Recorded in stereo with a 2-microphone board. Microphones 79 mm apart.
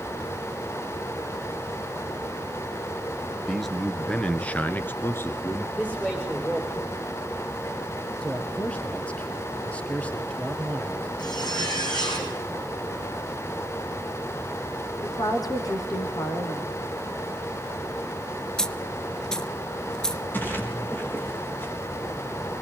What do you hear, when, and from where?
3.5 s a man speaking: centre (ahead or behind), 1.4 m; by 5.7 s 35° left (ahead or behind), 1.3 m
5.8 s a man speaking: 15° left (ahead or behind), 8 m
8.2 s a man speaking: 15° left (ahead or behind), 1.8 m
11.2 s a zipper: 60° left (ahead or behind), 5.5 m
15.0 s a woman speaking: 50° left (ahead or behind), 5 m
18.6 s a dropped coin: 10° left (ahead or behind), 0.8 m
20.3 s a splash: 25° left (ahead or behind), 4 m